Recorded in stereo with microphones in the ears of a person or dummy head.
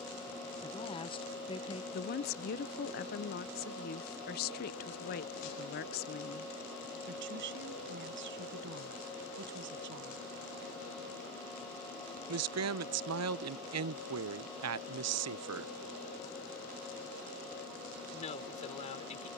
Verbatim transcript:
At last they take the once beautiful ebon locks of youth are streaked with white like a lark's wing. Petruchio glanced through the door. It was ajar. Miss Grammont smiled in enquiry at Miss Seyffert. No, he said aloud, if he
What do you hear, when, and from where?
0.6 s a woman speaking: 25° left (ahead or behind)
1.9 s a woman speaking: 45° left (ahead or behind)
7.1 s a woman speaking: 60° right (ahead or behind)
12.3 s a man speaking: 80° right
18.1 s a man speaking: 35° left (ahead or behind)